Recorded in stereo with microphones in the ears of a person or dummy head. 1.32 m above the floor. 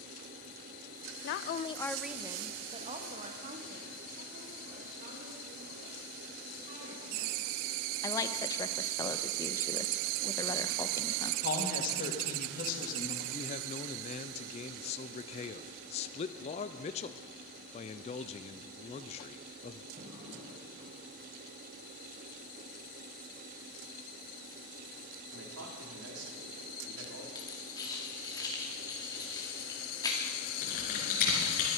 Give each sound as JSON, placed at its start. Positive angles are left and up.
{"t": 1.2, "sound": "a woman speaking", "side_deg": 65, "distance_m": 0.7}
{"t": 8.0, "sound": "a woman speaking", "side_deg": 20, "distance_m": 0.9}
{"t": 11.4, "sound": "a woman speaking", "side_deg": 50, "distance_m": 2.5}
{"t": 13.3, "sound": "a man speaking", "side_deg": 30, "distance_m": 0.5}
{"t": 20.0, "sound": "a drawer", "side_deg": -25, "distance_m": 4.0}
{"t": 25.3, "sound": "a man speaking", "side_deg": -80, "distance_m": 4.0}
{"t": 27.4, "sound": "keys jangling", "side_deg": 20, "distance_m": 2.0}
{"t": 30.6, "sound": "typing on a keyboard", "side_deg": 50, "distance_m": 4.0}